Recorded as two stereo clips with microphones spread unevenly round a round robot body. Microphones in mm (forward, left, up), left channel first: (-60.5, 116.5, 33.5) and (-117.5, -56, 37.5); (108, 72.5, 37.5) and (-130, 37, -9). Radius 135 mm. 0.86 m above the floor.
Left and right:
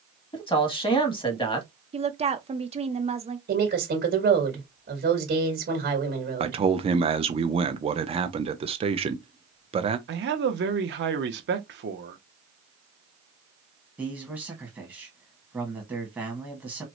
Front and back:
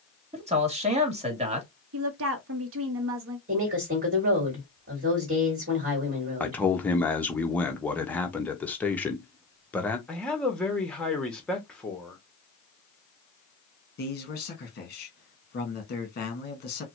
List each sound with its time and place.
0.3 s a man speaking: 130° left, 1.7 m
1.9 s a woman speaking: 165° right, 0.8 m
3.5 s a woman speaking: 120° right, 1.6 m
6.4 s a man speaking: 90° right, 0.6 m
10.1 s a man speaking: 80° right, 0.7 m
14.0 s a man speaking: 30° right, 1.1 m